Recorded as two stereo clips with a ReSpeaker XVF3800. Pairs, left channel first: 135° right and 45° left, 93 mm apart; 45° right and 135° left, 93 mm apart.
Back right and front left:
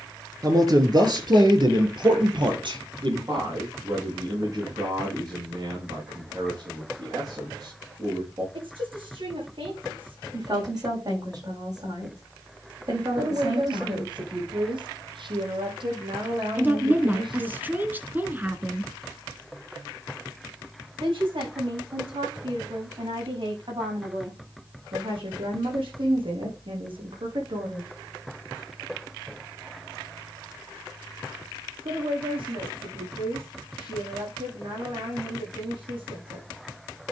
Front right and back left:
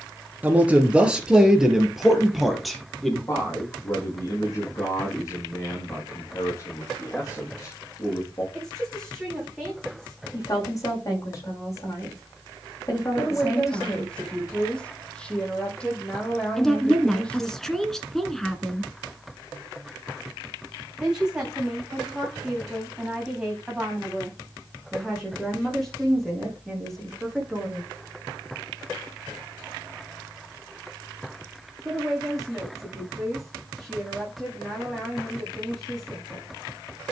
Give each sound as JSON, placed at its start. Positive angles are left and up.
{"t": 0.4, "sound": "a man speaking", "azimuth_deg": 70, "distance_m": 2.0}
{"t": 3.3, "sound": "a man speaking", "azimuth_deg": 5, "distance_m": 6.0}
{"t": 8.5, "sound": "a woman speaking", "azimuth_deg": 40, "distance_m": 7.0}
{"t": 10.3, "sound": "a woman speaking", "azimuth_deg": 5, "distance_m": 8.5}
{"t": 13.1, "sound": "a woman speaking", "azimuth_deg": 35, "distance_m": 4.0}
{"t": 16.6, "sound": "a woman speaking", "azimuth_deg": 30, "distance_m": 1.2}
{"t": 21.0, "sound": "a woman speaking", "azimuth_deg": 50, "distance_m": 7.5}
{"t": 24.9, "sound": "a woman speaking", "azimuth_deg": 40, "distance_m": 6.0}
{"t": 31.8, "sound": "a woman speaking", "azimuth_deg": 45, "distance_m": 7.5}